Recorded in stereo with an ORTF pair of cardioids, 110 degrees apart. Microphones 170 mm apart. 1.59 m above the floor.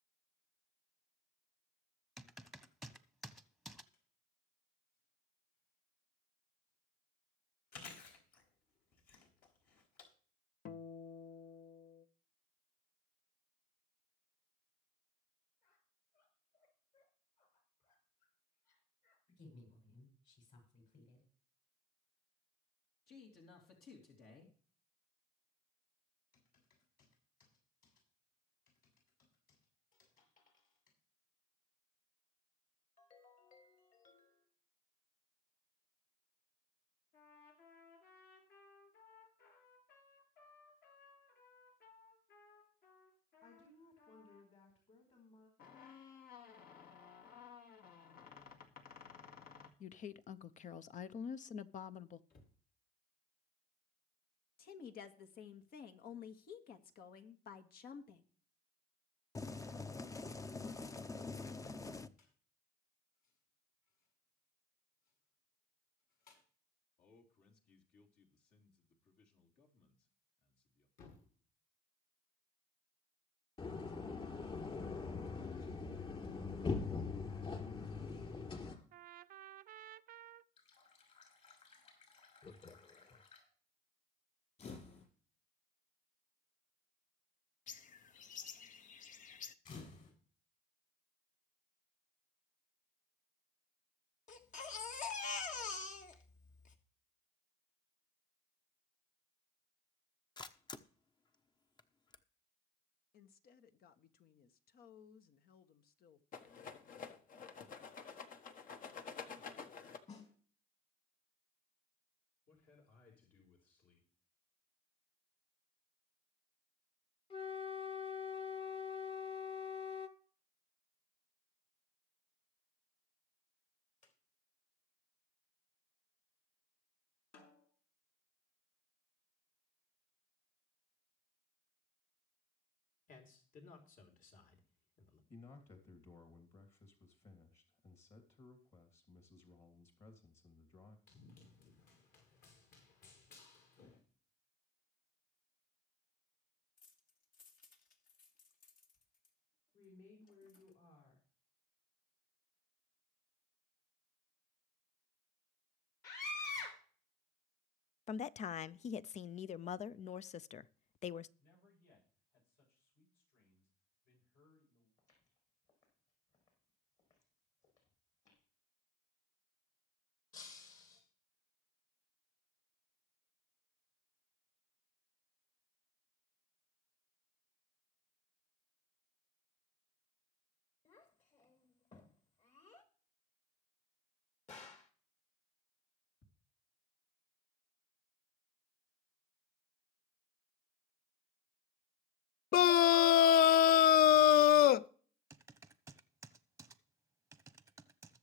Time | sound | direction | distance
2.2 | typing on a keyboard | straight ahead | 1.1 m
3.9 | a squeak | 55° left | 5.5 m
7.7 | chewing | 60° left | 4.5 m
10.7 | a guitar | 55° left | 0.9 m
15.6 | a squeak | 55° left | 4.5 m
19.3 | a woman speaking | 50° left | 7 m
23.1 | a man speaking | 65° left | 3 m
26.3 | typing on a keyboard | 60° left | 7.5 m
29.9 | a dropped coin | 55° left | 7.5 m
33.0 | a ringtone | 45° left | 4 m
37.1 | a trumpet | 65° left | 7.5 m
43.4 | a woman speaking | 45° left | 4.5 m
45.6 | a squeak | 65° left | 2 m
49.8 | a woman speaking | 45° left | 0.8 m
52.3 | a cupboard door | 60° left | 2.5 m
54.6 | a woman speaking | 65° left | 1.7 m
59.4 | boiling | 20° left | 0.7 m
62.2 | a squeak | 60° left | 7.5 m
67.0 | a man speaking | 65° left | 4 m
71.0 | a thud | 60° left | 6.5 m
73.6 | a door slam | 35° left | 3.5 m
78.9 | a trumpet | 60° right | 0.5 m
80.6 | a running tap | 45° left | 6 m
82.4 | laughter | 35° left | 1.7 m
84.6 | a camera shutter | 40° left | 9.5 m
87.7 | a bird | 50° left | 0.9 m
89.7 | a camera shutter | 45° left | 7.5 m
94.3 | a baby crying | 50° left | 1.7 m
100.4 | a camera shutter | 25° left | 1.0 m
103.1 | a woman speaking | 65° left | 1.4 m
106.3 | a rattle | 55° left | 1.5 m
110.1 | a snare drum | 40° left | 5 m
112.5 | a man speaking | 60° left | 4.5 m
117.3 | a flute | 30° left | 1.4 m
124.0 | a squeak | 50° left | 3 m
127.3 | a snare drum | 65° left | 5.5 m
133.1 | a man speaking | 50° left | 3.5 m
135.3 | a man speaking | 40° left | 3 m
141.1 | running footsteps | 60° left | 6.5 m
146.8 | keys jangling | 55° left | 2 m
149.7 | a woman speaking | 55° left | 6 m
156.0 | a scream | 55° left | 7 m
158.1 | a woman speaking | 40° left | 0.6 m
161.4 | a man speaking | 70° left | 8.5 m
165.0 | footsteps | 50° left | 5 m
170.3 | breaking glass | 55° left | 6.5 m
180.8 | a child speaking | 45° left | 3.5 m
184.5 | a gunshot | 40° left | 2.5 m
186.2 | ticking | 60° left | 3 m
192.5 | a scream | 60° left | 0.6 m
195.3 | typing on a keyboard | 15° right | 0.9 m